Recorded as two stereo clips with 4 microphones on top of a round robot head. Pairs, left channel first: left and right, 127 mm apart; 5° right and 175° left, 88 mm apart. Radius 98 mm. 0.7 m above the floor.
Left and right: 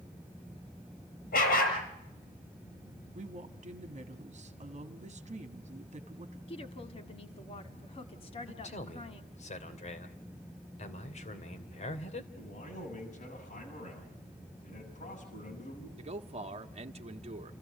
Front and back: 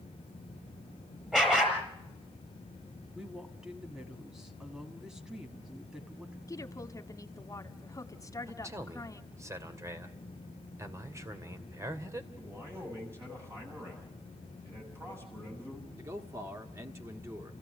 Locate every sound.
1.3 s a dog barking: 95° left, 6 m
3.1 s a woman speaking: 105° right, 1.5 m
6.5 s a woman speaking: 45° left, 1.8 m
8.5 s a man speaking: 120° left, 2.5 m
12.4 s a man speaking: 115° left, 7.5 m
16.0 s a man speaking: 125° right, 1.3 m